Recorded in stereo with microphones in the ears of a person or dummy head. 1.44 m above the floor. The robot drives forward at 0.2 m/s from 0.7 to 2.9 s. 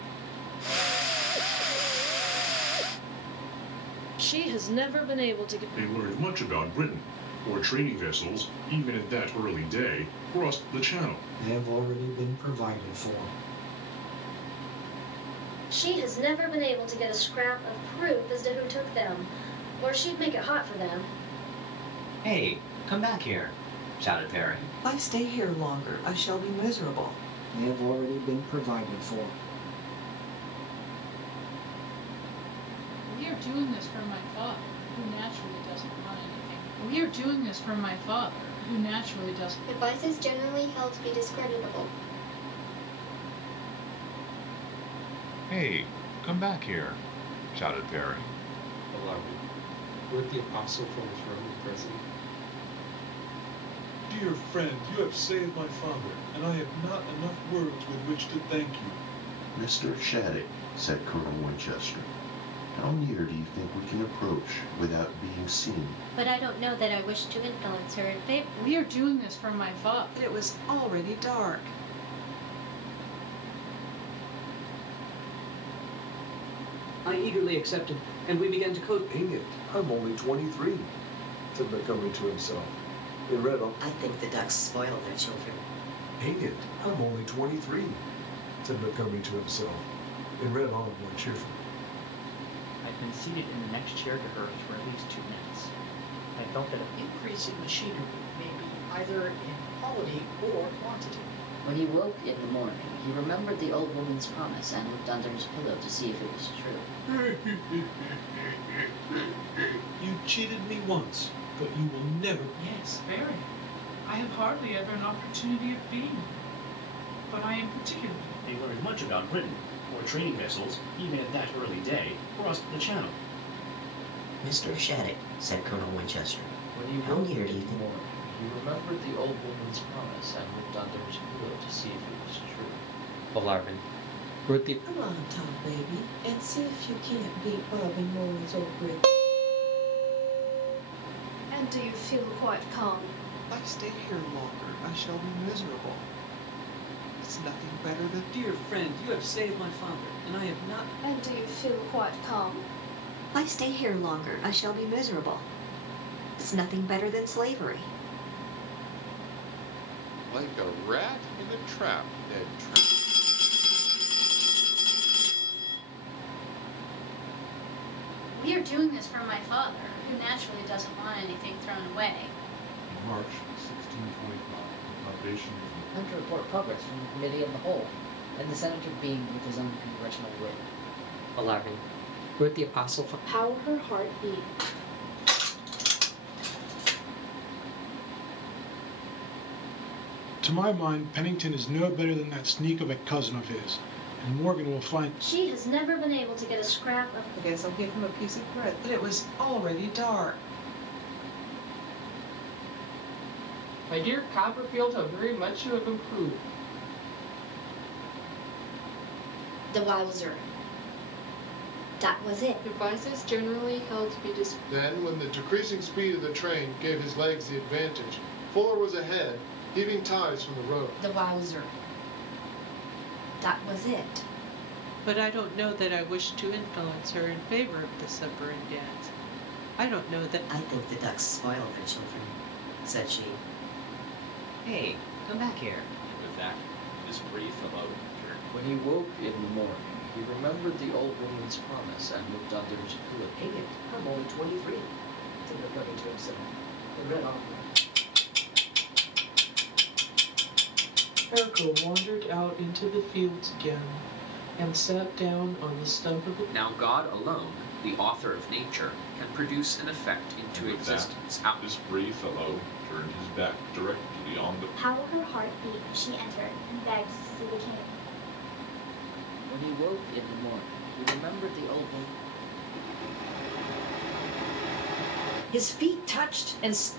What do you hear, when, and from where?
4.2 s a woman speaking: 45° right (ahead or behind), 0.6 m
5.8 s a man speaking: 80° right, 2 m
11.4 s a man speaking: 65° right (ahead or behind), 1.5 m
15.7 s a woman speaking: 50° right (ahead or behind), 2 m
22.2 s a man speaking: 50° right (ahead or behind), 2 m
24.8 s a woman speaking: 30° left (ahead or behind), 0.9 m
27.5 s a man speaking: 25° right (ahead or behind), 1.3 m
33.1 s a woman speaking: 35° right (ahead or behind), 1.3 m
36.8 s a woman speaking: 35° right (ahead or behind), 1.9 m
39.7 s a woman speaking: 50° right (ahead or behind), 2 m
45.5 s a man speaking: centre (ahead or behind), 0.5 m
48.9 s a man speaking: 75° right (ahead or behind), 1.8 m
54.1 s a man speaking: 50° right (ahead or behind), 2.0 m
59.6 s a man speaking: 40° left (ahead or behind), 0.8 m
66.2 s a woman speaking: 35° right (ahead or behind), 0.6 m
68.6 s a woman speaking: 40° right (ahead or behind), 0.5 m
70.2 s a woman speaking: 70° right (ahead or behind), 0.9 m
77.0 s a man speaking: 20° right (ahead or behind), 1.6 m
79.1 s a man speaking: 15° left (ahead or behind), 1.0 m
83.8 s a man speaking: 60° right (ahead or behind), 1.8 m
86.2 s a man speaking: 70° right (ahead or behind), 2.5 m
92.8 s a man speaking: 20° left (ahead or behind), 0.5 m
97.0 s a man speaking: 60° right (ahead or behind), 1.6 m
101.7 s a man speaking: 60° right (ahead or behind), 1.3 m
107.1 s laughter: 75° right (ahead or behind), 1.2 m
110.0 s a man speaking: 85° right, 1.7 m
112.6 s a woman speaking: 60° right (ahead or behind), 1.6 m
118.5 s a man speaking: 25° left (ahead or behind), 1.0 m
124.4 s a man speaking: 30° right (ahead or behind), 2.0 m
126.8 s a man speaking: 15° right (ahead or behind), 1.3 m
133.3 s a man speaking: 20° right (ahead or behind), 0.7 m
134.8 s a woman speaking: 60° right (ahead or behind), 2 m
139.0 s a guitar: 55° right (ahead or behind), 0.5 m
141.5 s a woman speaking: 50° right (ahead or behind), 1.0 m
143.5 s a woman speaking: 45° right (ahead or behind), 0.7 m
148.3 s a man speaking: 30° right (ahead or behind), 1.7 m
151.0 s a woman speaking: 25° left (ahead or behind), 1.0 m
153.3 s a woman speaking: 60° right (ahead or behind), 1.0 m
160.3 s a man speaking: 75° right (ahead or behind), 0.5 m
162.8 s a phone ringing: 25° left (ahead or behind), 0.6 m
168.3 s a woman speaking: 70° right (ahead or behind), 1.6 m
172.9 s a man speaking: 35° right (ahead or behind), 1.8 m
175.9 s a man speaking: 25° right (ahead or behind), 0.7 m
181.4 s a man speaking: 35° right (ahead or behind), 0.7 m
183.3 s a woman speaking: 70° right (ahead or behind), 2 m
184.6 s crushing: 25° right (ahead or behind), 0.8 m
190.4 s a man speaking: 10° right (ahead or behind), 0.7 m
195.2 s a woman speaking: 65° right (ahead or behind), 1.9 m
197.4 s a woman speaking: 25° right (ahead or behind), 1.0 m
198.8 s a woman speaking: 70° right (ahead or behind), 2.5 m
203.9 s a woman speaking: 20° right (ahead or behind), 1.5 m
209.7 s a woman speaking: 60° right (ahead or behind), 2.0 m
212.6 s a woman speaking: 5° left (ahead or behind), 0.9 m
214.7 s a man speaking: 60° right (ahead or behind), 1.6 m
221.0 s a woman speaking: 80° right, 1.4 m
225.1 s a woman speaking: 65° right (ahead or behind), 0.5 m
230.5 s a man speaking: 85° right, 1.3 m
234.7 s a man speaking: 50° right (ahead or behind), 0.7 m
236.1 s a man speaking: 50° right (ahead or behind), 1.8 m
238.5 s a man speaking: 70° right (ahead or behind), 1.3 m
243.4 s a man speaking: 45° right (ahead or behind), 1.8 m
247.8 s ticking: 55° right (ahead or behind), 2.5 m
251.3 s a woman speaking: 60° right (ahead or behind), 2 m
256.5 s a man speaking: 70° right (ahead or behind), 0.8 m
260.5 s a man speaking: 35° right (ahead or behind), 1.7 m
264.8 s a woman speaking: 75° right (ahead or behind), 2 m
269.5 s a man speaking: 60° right (ahead or behind), 0.7 m
271.1 s boiling: 55° right (ahead or behind), 2.5 m
275.5 s a woman speaking: 35° right (ahead or behind), 1.3 m